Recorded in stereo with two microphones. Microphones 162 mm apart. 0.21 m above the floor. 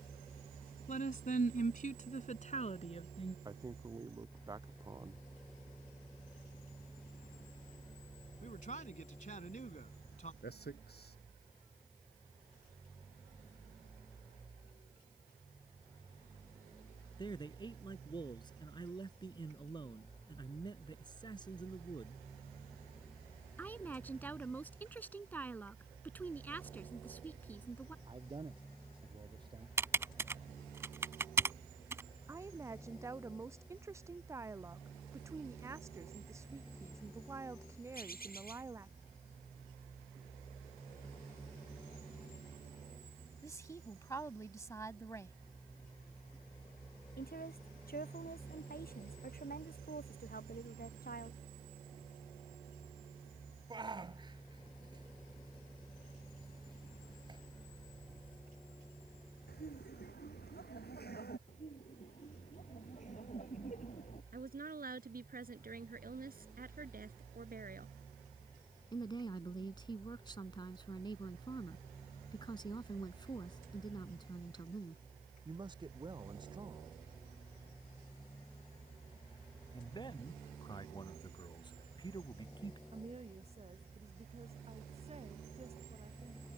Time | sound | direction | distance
0.9 | a woman speaking | 50° left (ahead or behind) | ?
3.5 | a man speaking | 25° right (ahead or behind) | ?
8.4 | a man speaking | 50° left (ahead or behind) | ?
10.4 | a man speaking | 80° left | ?
17.2 | a man speaking | 30° left (ahead or behind) | ?
23.6 | a woman speaking | 10° left (ahead or behind) | ?
28.1 | a man speaking | 30° right (ahead or behind) | ?
29.8 | typing on a keyboard | 15° right (ahead or behind) | ?
32.3 | a woman speaking | 15° right (ahead or behind) | ?
37.9 | a bird | 65° left (ahead or behind) | ?
43.4 | a woman speaking | 20° left (ahead or behind) | ?
47.2 | a woman speaking | 65° left (ahead or behind) | ?
53.7 | a shout | 30° right (ahead or behind) | ?
59.5 | laughter | 80° left | ?
61.5 | laughter | 50° left (ahead or behind) | ?
64.3 | a woman speaking | 65° right (ahead or behind) | ?
68.9 | a woman speaking | 30° left (ahead or behind) | ?
75.5 | a man speaking | 30° right (ahead or behind) | ?
79.7 | a man speaking | 25° left (ahead or behind) | ?
82.9 | a woman speaking | 40° right (ahead or behind) | ?